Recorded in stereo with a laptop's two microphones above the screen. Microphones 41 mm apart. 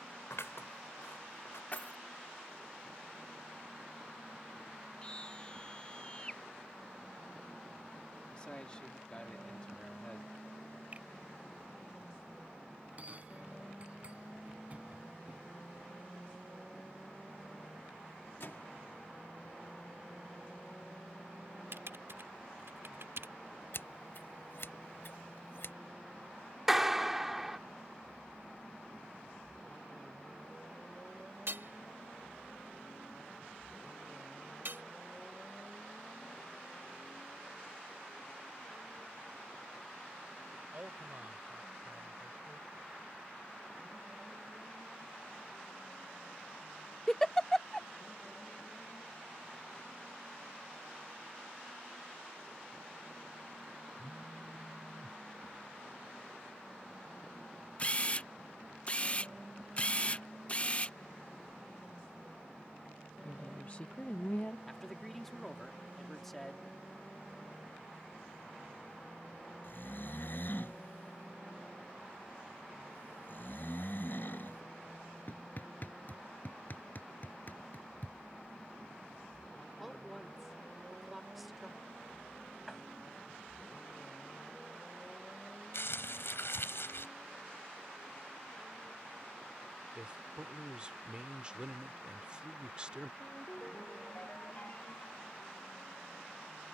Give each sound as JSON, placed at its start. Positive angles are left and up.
{"t": 0.3, "sound": "scissors", "side_deg": 80}
{"t": 1.7, "sound": "keys jangling", "side_deg": 40}
{"t": 5.0, "sound": "a scream", "side_deg": 20}
{"t": 8.3, "sound": "a man speaking", "side_deg": 25}
{"t": 10.9, "sound": "a finger snap", "side_deg": -35}
{"t": 12.8, "sound": "a bell", "side_deg": -35}
{"t": 18.4, "sound": "a microwave", "side_deg": 55}
{"t": 21.7, "sound": "typing on a keyboard", "side_deg": -70}
{"t": 23.7, "sound": "scissors", "side_deg": 65}
{"t": 26.7, "sound": "a clap", "side_deg": -5}
{"t": 31.5, "sound": "hammering", "side_deg": -60}
{"t": 40.7, "sound": "a man speaking", "side_deg": -45}
{"t": 47.1, "sound": "a giggle", "side_deg": 15}
{"t": 54.0, "sound": "a phone buzzing", "side_deg": -35}
{"t": 57.8, "sound": "a camera shutter", "side_deg": 30}
{"t": 63.2, "sound": "a woman speaking", "side_deg": 35}
{"t": 64.7, "sound": "a man speaking", "side_deg": 5}
{"t": 69.6, "sound": "snoring", "side_deg": 50}
{"t": 75.3, "sound": "hammering", "side_deg": 45}
{"t": 79.8, "sound": "a woman speaking", "side_deg": 0}
{"t": 82.7, "sound": "a door slam", "side_deg": 0}
{"t": 85.7, "sound": "crumpling", "side_deg": 65}
{"t": 90.0, "sound": "a man speaking", "side_deg": -25}
{"t": 93.2, "sound": "a ringtone", "side_deg": 35}